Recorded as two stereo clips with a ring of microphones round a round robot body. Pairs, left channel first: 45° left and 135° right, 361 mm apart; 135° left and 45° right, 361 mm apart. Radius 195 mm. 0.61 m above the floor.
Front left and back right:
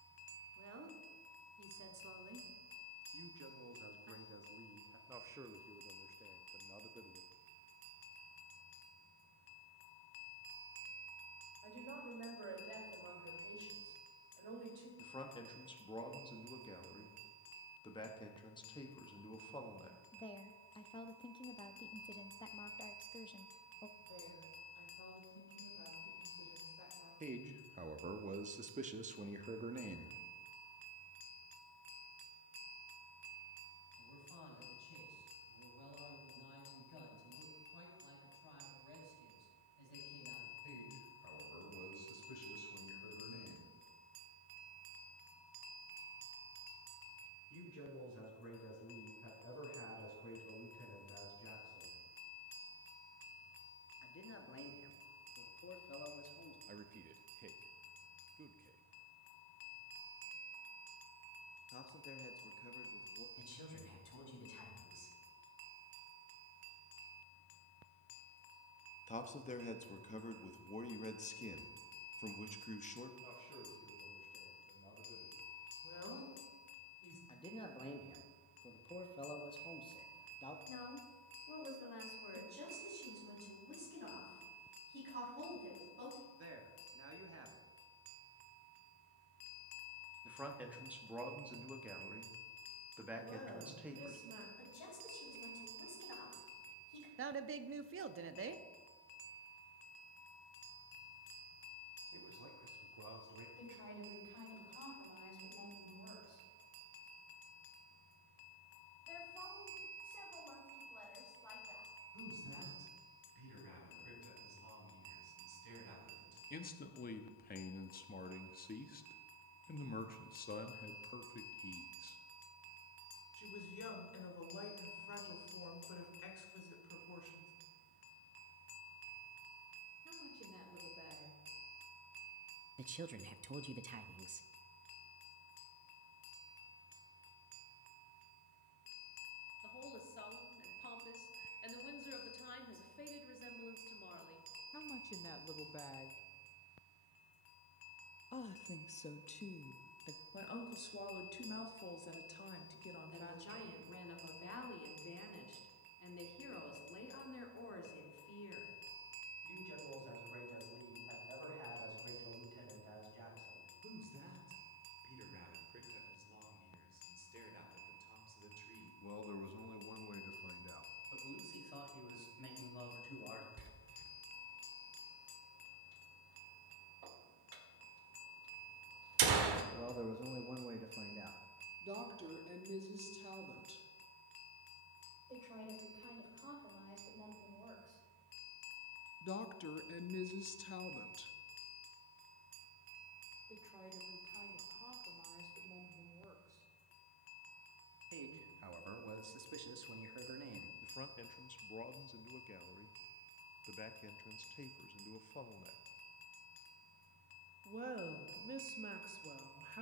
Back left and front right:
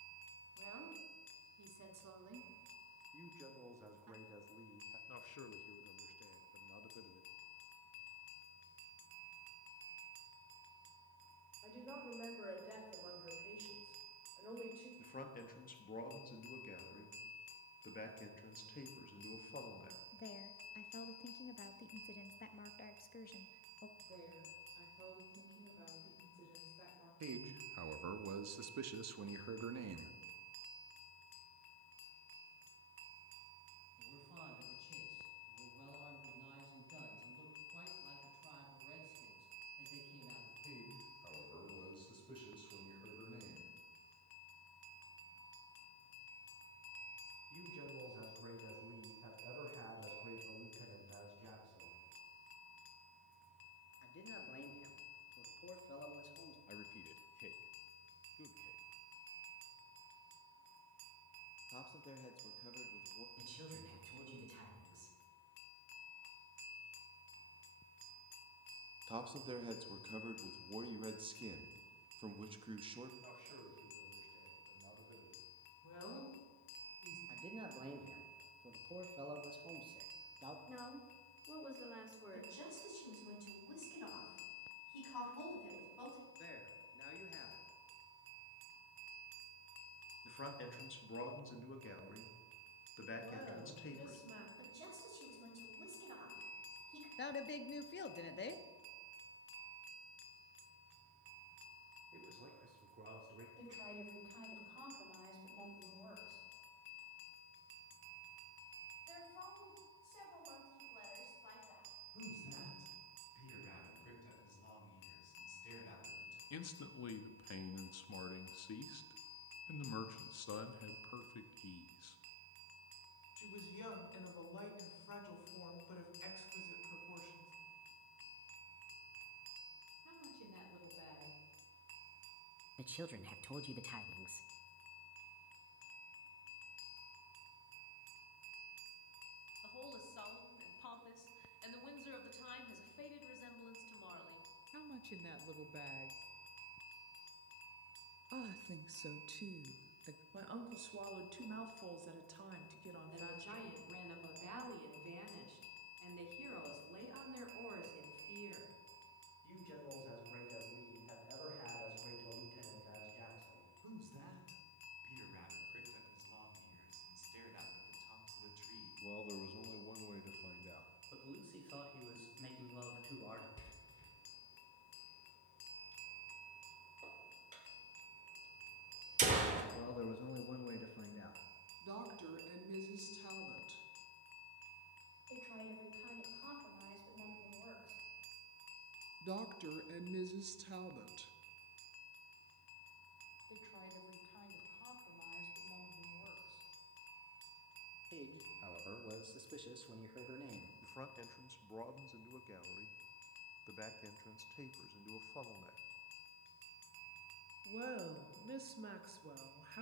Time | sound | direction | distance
0.6 | a woman speaking | 85° right | 1.5 m
3.1 | a man speaking | 120° right | 1.3 m
5.1 | a man speaking | 145° left | 0.8 m
11.6 | a woman speaking | 140° right | 3 m
15.0 | a man speaking | 105° left | 1.1 m
20.1 | a woman speaking | 105° left | 0.7 m
24.0 | a woman speaking | 20° left | 2.5 m
27.2 | a man speaking | 70° right | 0.8 m
34.0 | a man speaking | 25° left | 5.5 m
40.6 | a man speaking | 60° left | 3 m
47.5 | a man speaking | 5° right | 3 m
54.0 | a man speaking | 90° left | 1.4 m
56.7 | a man speaking | straight behind | 0.7 m
61.7 | a man speaking | 75° left | 0.9 m
63.4 | a woman speaking | 5° left | 4.5 m
69.1 | a man speaking | 10° left | 0.9 m
73.2 | a man speaking | 30° right | 3.5 m
75.8 | a woman speaking | 95° left | 3 m
77.3 | a man speaking | straight ahead | 1.2 m
80.7 | a woman speaking | 40° left | 1.8 m
82.3 | a woman speaking | 160° left | 5 m
86.3 | a man speaking | 170° right | 1.5 m
90.2 | a man speaking | 140° left | 1.4 m
93.2 | a woman speaking | 115° left | 3 m
94.6 | a woman speaking | 30° left | 5 m
97.2 | a woman speaking | 175° right | 0.7 m
102.1 | a man speaking | 105° right | 1.4 m
103.6 | a woman speaking | 35° left | 5.5 m
109.1 | a woman speaking | 130° left | 4 m
112.1 | a man speaking | 165° right | 5.5 m
116.5 | a man speaking | 105° left | 0.7 m
123.4 | a woman speaking | 95° left | 2 m
130.1 | a woman speaking | 70° right | 2 m
132.8 | a woman speaking | 120° right | 0.5 m
139.6 | a woman speaking | 110° left | 1.4 m
144.7 | a woman speaking | 25° right | 0.7 m
148.3 | a woman speaking | 10° right | 0.6 m
150.3 | a woman speaking | 5° right | 1.2 m
153.1 | a woman speaking | 5° right | 1.9 m
159.4 | a man speaking | 160° right | 4 m
163.8 | a man speaking | 70° right | 2.0 m
169.0 | a man speaking | 70° left | 0.9 m
171.1 | a man speaking | 50° left | 3 m
173.6 | a door slam | 115° right | 1.4 m
179.7 | a man speaking | 150° left | 0.8 m
181.8 | a woman speaking | 65° right | 1.6 m
185.3 | a woman speaking | 55° right | 3 m
189.2 | a woman speaking | 5° left | 0.7 m
193.5 | a woman speaking | 145° left | 1.7 m
198.1 | a man speaking | 120° right | 1.1 m
200.8 | a man speaking | 65° left | 0.6 m
207.7 | a woman speaking | 85° right | 1.0 m